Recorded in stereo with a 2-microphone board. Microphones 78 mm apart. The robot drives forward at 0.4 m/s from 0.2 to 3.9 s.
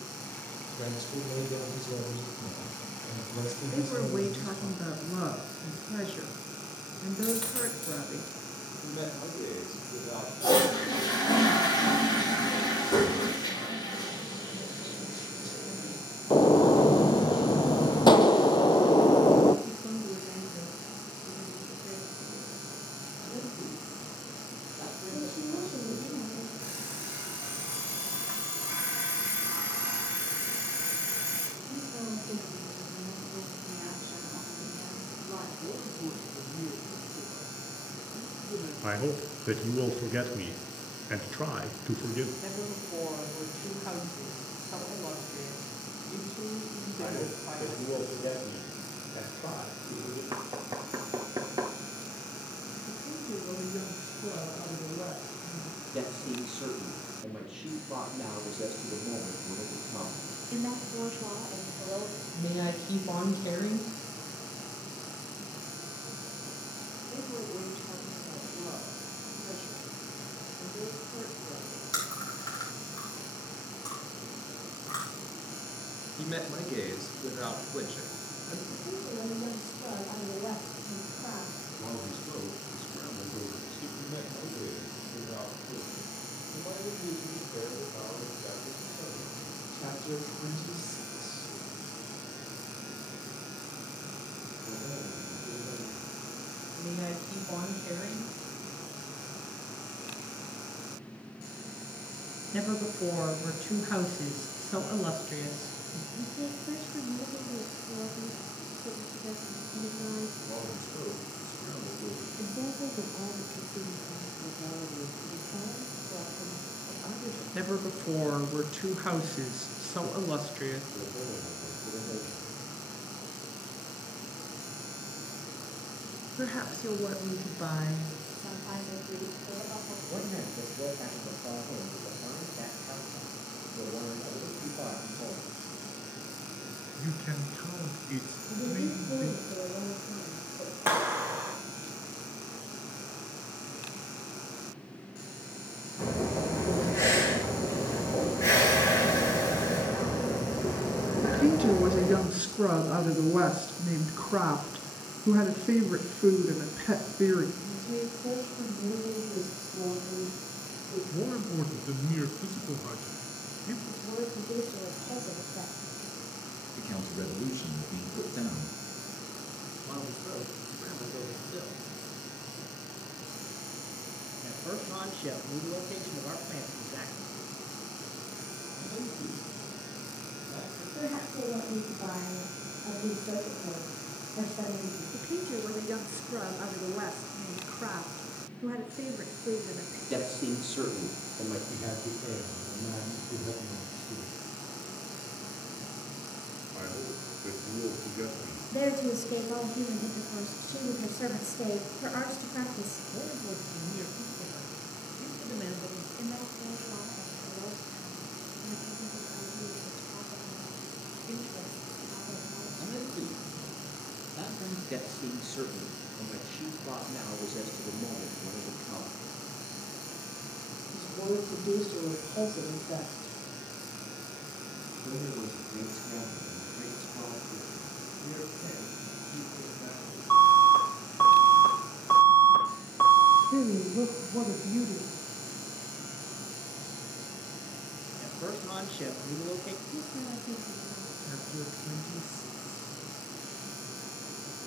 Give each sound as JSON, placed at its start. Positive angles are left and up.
{"t": 0.8, "sound": "a man speaking", "side_deg": 65, "distance_m": 4.0}
{"t": 3.7, "sound": "a woman speaking", "side_deg": 5, "distance_m": 1.3}
{"t": 7.2, "sound": "a dropped coin", "side_deg": 5, "distance_m": 4.0}
{"t": 8.8, "sound": "a man speaking", "side_deg": 65, "distance_m": 5.0}
{"t": 10.4, "sound": "a toilet flushing", "side_deg": 65, "distance_m": 6.5}
{"t": 16.3, "sound": "a gunshot", "side_deg": 75, "distance_m": 0.6}
{"t": 19.6, "sound": "a woman speaking", "side_deg": -20, "distance_m": 2.5}
{"t": 23.2, "sound": "a man speaking", "side_deg": 5, "distance_m": 6.0}
{"t": 25.1, "sound": "a woman speaking", "side_deg": 70, "distance_m": 3.5}
{"t": 26.6, "sound": "an alarm clock", "side_deg": -25, "distance_m": 4.0}
{"t": 31.6, "sound": "a woman speaking", "side_deg": -35, "distance_m": 5.0}
{"t": 35.6, "sound": "a man speaking", "side_deg": 20, "distance_m": 7.0}
{"t": 38.8, "sound": "a man speaking", "side_deg": -15, "distance_m": 1.2}
{"t": 42.4, "sound": "a woman speaking", "side_deg": 10, "distance_m": 4.5}
{"t": 47.0, "sound": "a man speaking", "side_deg": 70, "distance_m": 3.5}
{"t": 50.3, "sound": "knocking", "side_deg": -55, "distance_m": 1.2}
{"t": 52.9, "sound": "a woman speaking", "side_deg": 35, "distance_m": 1.9}
{"t": 55.9, "sound": "a man speaking", "side_deg": -10, "distance_m": 3.0}
{"t": 60.5, "sound": "a woman speaking", "side_deg": -30, "distance_m": 2.5}
{"t": 62.3, "sound": "a woman speaking", "side_deg": 55, "distance_m": 3.0}
{"t": 67.1, "sound": "a woman speaking", "side_deg": -5, "distance_m": 3.5}
{"t": 71.9, "sound": "chewing", "side_deg": 60, "distance_m": 5.5}
{"t": 76.2, "sound": "a man speaking", "side_deg": 5, "distance_m": 1.6}
{"t": 78.7, "sound": "a woman speaking", "side_deg": 45, "distance_m": 5.0}
{"t": 81.8, "sound": "a man speaking", "side_deg": 15, "distance_m": 1.9}
{"t": 84.0, "sound": "a man speaking", "side_deg": 50, "distance_m": 4.5}
{"t": 89.7, "sound": "a woman speaking", "side_deg": 60, "distance_m": 3.5}
{"t": 94.6, "sound": "a man speaking", "side_deg": 20, "distance_m": 4.5}
{"t": 96.7, "sound": "a woman speaking", "side_deg": 5, "distance_m": 4.5}
{"t": 102.5, "sound": "a woman speaking", "side_deg": 10, "distance_m": 1.4}
{"t": 106.1, "sound": "a woman speaking", "side_deg": -10, "distance_m": 1.3}
{"t": 110.5, "sound": "a man speaking", "side_deg": 35, "distance_m": 1.6}
{"t": 112.4, "sound": "a woman speaking", "side_deg": 25, "distance_m": 4.0}
{"t": 117.5, "sound": "a woman speaking", "side_deg": -10, "distance_m": 1.1}
{"t": 120.9, "sound": "a man speaking", "side_deg": 40, "distance_m": 4.5}
{"t": 126.4, "sound": "a woman speaking", "side_deg": 15, "distance_m": 1.0}
{"t": 128.3, "sound": "a woman speaking", "side_deg": -25, "distance_m": 4.0}
{"t": 130.1, "sound": "a man speaking", "side_deg": -45, "distance_m": 2.5}
{"t": 137.0, "sound": "a man speaking", "side_deg": 15, "distance_m": 1.1}
{"t": 138.5, "sound": "a woman speaking", "side_deg": 65, "distance_m": 3.0}
{"t": 140.9, "sound": "a clap", "side_deg": -30, "distance_m": 1.9}
{"t": 146.0, "sound": "breathing", "side_deg": 45, "distance_m": 4.5}
{"t": 151.2, "sound": "a woman speaking", "side_deg": -15, "distance_m": 1.1}
{"t": 157.6, "sound": "a woman speaking", "side_deg": -45, "distance_m": 5.0}
{"t": 161.1, "sound": "a man speaking", "side_deg": 15, "distance_m": 1.1}
{"t": 163.9, "sound": "a woman speaking", "side_deg": 60, "distance_m": 2.0}
{"t": 166.8, "sound": "a man speaking", "side_deg": 40, "distance_m": 1.8}
{"t": 169.9, "sound": "a man speaking", "side_deg": -25, "distance_m": 1.6}
{"t": 174.4, "sound": "a man speaking", "side_deg": -20, "distance_m": 1.2}
{"t": 178.8, "sound": "a man speaking", "side_deg": -10, "distance_m": 6.0}
{"t": 180.9, "sound": "a woman speaking", "side_deg": -5, "distance_m": 4.5}
{"t": 185.1, "sound": "a woman speaking", "side_deg": -30, "distance_m": 1.3}
{"t": 190.1, "sound": "a man speaking", "side_deg": 0, "distance_m": 3.5}
{"t": 191.7, "sound": "a man speaking", "side_deg": 0, "distance_m": 4.5}
{"t": 196.7, "sound": "a man speaking", "side_deg": -45, "distance_m": 2.5}
{"t": 198.7, "sound": "a woman speaking", "side_deg": 40, "distance_m": 1.6}
{"t": 203.1, "sound": "a man speaking", "side_deg": 10, "distance_m": 2.0}
{"t": 206.2, "sound": "a woman speaking", "side_deg": -20, "distance_m": 1.7}
{"t": 212.8, "sound": "a man speaking", "side_deg": -20, "distance_m": 2.0}
{"t": 214.9, "sound": "a man speaking", "side_deg": -5, "distance_m": 2.0}
{"t": 220.9, "sound": "a woman speaking", "side_deg": 70, "distance_m": 4.0}
{"t": 225.0, "sound": "a man speaking", "side_deg": -5, "distance_m": 5.0}
{"t": 228.2, "sound": "a man speaking", "side_deg": 75, "distance_m": 6.0}
{"t": 230.3, "sound": "an alarm", "side_deg": 30, "distance_m": 4.0}
{"t": 233.5, "sound": "a woman speaking", "side_deg": -30, "distance_m": 2.0}
{"t": 238.2, "sound": "a man speaking", "side_deg": 10, "distance_m": 1.4}
{"t": 239.8, "sound": "a woman speaking", "side_deg": 30, "distance_m": 1.9}
{"t": 241.2, "sound": "a woman speaking", "side_deg": 30, "distance_m": 1.3}